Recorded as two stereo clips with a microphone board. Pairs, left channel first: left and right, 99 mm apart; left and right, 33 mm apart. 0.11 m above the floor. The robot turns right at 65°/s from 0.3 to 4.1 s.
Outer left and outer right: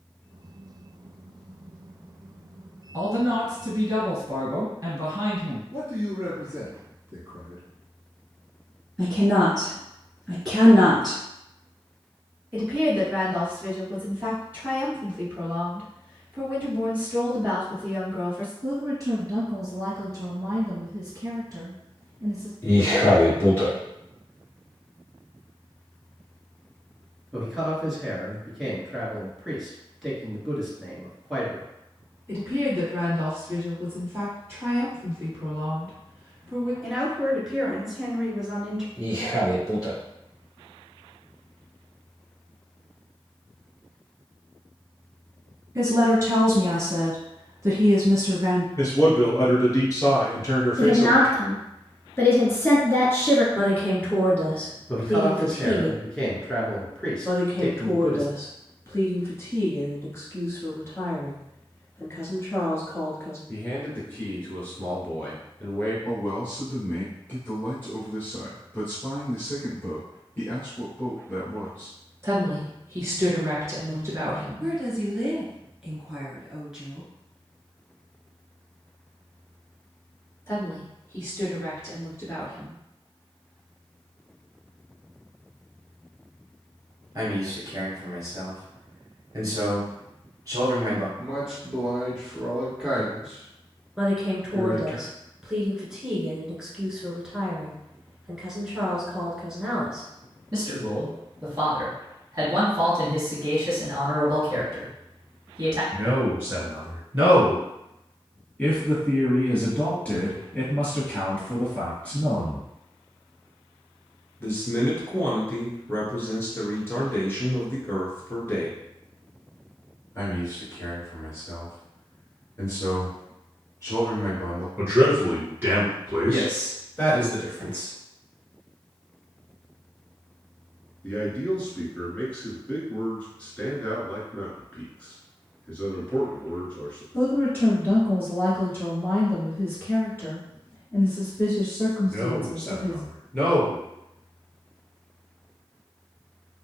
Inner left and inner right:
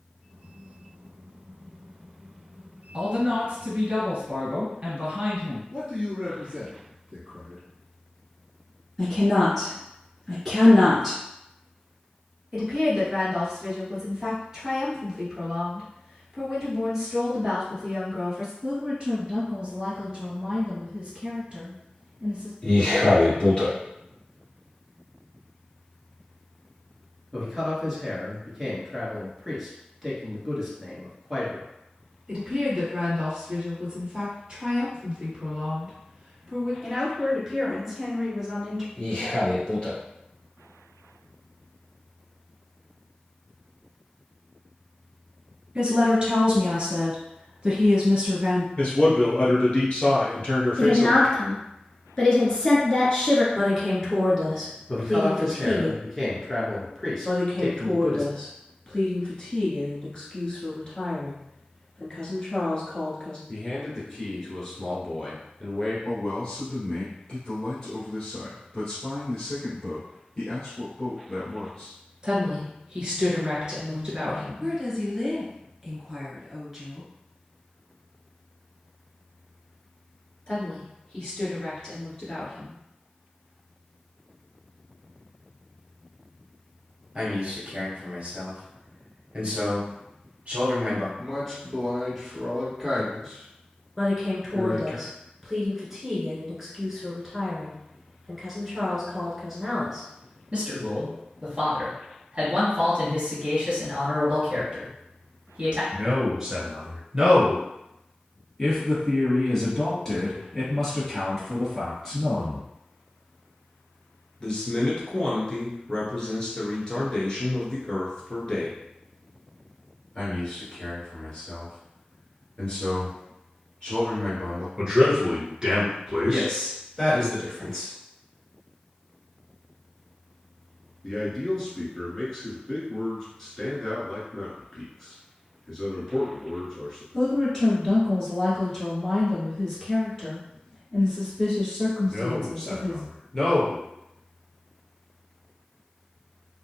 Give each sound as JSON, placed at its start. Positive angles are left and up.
{"t": 2.9, "sound": "a man speaking", "azimuth_deg": -140, "distance_m": 1.9}
{"t": 5.7, "sound": "a man speaking", "side_deg": -25, "distance_m": 1.8}
{"t": 9.0, "sound": "a woman speaking", "side_deg": 5, "distance_m": 1.9}
{"t": 12.5, "sound": "a woman speaking", "side_deg": -15, "distance_m": 1.7}
{"t": 18.6, "sound": "a woman speaking", "side_deg": -40, "distance_m": 2.0}
{"t": 22.6, "sound": "a man speaking", "side_deg": 25, "distance_m": 1.7}
{"t": 27.3, "sound": "a man speaking", "side_deg": 0, "distance_m": 1.2}
{"t": 32.3, "sound": "a woman speaking", "side_deg": -25, "distance_m": 1.8}
{"t": 36.8, "sound": "a woman speaking", "side_deg": -5, "distance_m": 1.2}
{"t": 39.0, "sound": "a man speaking", "side_deg": 40, "distance_m": 1.7}
{"t": 45.8, "sound": "a woman speaking", "side_deg": -30, "distance_m": 1.3}
{"t": 48.8, "sound": "a man speaking", "side_deg": 35, "distance_m": 1.3}
{"t": 50.8, "sound": "a woman speaking", "side_deg": 25, "distance_m": 1.1}
{"t": 53.5, "sound": "a woman speaking", "side_deg": 15, "distance_m": 1.3}
{"t": 54.9, "sound": "a man speaking", "side_deg": 10, "distance_m": 1.1}
{"t": 57.2, "sound": "a woman speaking", "side_deg": 30, "distance_m": 1.1}
{"t": 63.5, "sound": "a man speaking", "side_deg": 15, "distance_m": 1.2}
{"t": 66.0, "sound": "a man speaking", "side_deg": 20, "distance_m": 1.5}
{"t": 72.2, "sound": "a woman speaking", "side_deg": -30, "distance_m": 1.2}
{"t": 74.6, "sound": "a woman speaking", "side_deg": -5, "distance_m": 1.4}
{"t": 80.5, "sound": "a woman speaking", "side_deg": 30, "distance_m": 1.7}
{"t": 87.2, "sound": "a man speaking", "side_deg": -40, "distance_m": 1.6}
{"t": 91.2, "sound": "a man speaking", "side_deg": -10, "distance_m": 1.9}
{"t": 94.0, "sound": "a woman speaking", "side_deg": -5, "distance_m": 1.2}
{"t": 100.5, "sound": "a man speaking", "side_deg": -30, "distance_m": 1.8}
{"t": 105.9, "sound": "a man speaking", "side_deg": -15, "distance_m": 1.2}
{"t": 108.6, "sound": "a man speaking", "side_deg": 15, "distance_m": 1.8}
{"t": 114.4, "sound": "a man speaking", "side_deg": 25, "distance_m": 1.2}
{"t": 120.2, "sound": "a man speaking", "side_deg": 30, "distance_m": 1.8}
{"t": 124.8, "sound": "a man speaking", "side_deg": -25, "distance_m": 1.1}
{"t": 126.3, "sound": "a man speaking", "side_deg": 15, "distance_m": 1.7}
{"t": 131.0, "sound": "a man speaking", "side_deg": 15, "distance_m": 1.2}
{"t": 137.1, "sound": "a woman speaking", "side_deg": 20, "distance_m": 1.2}
{"t": 142.1, "sound": "a man speaking", "side_deg": 10, "distance_m": 1.3}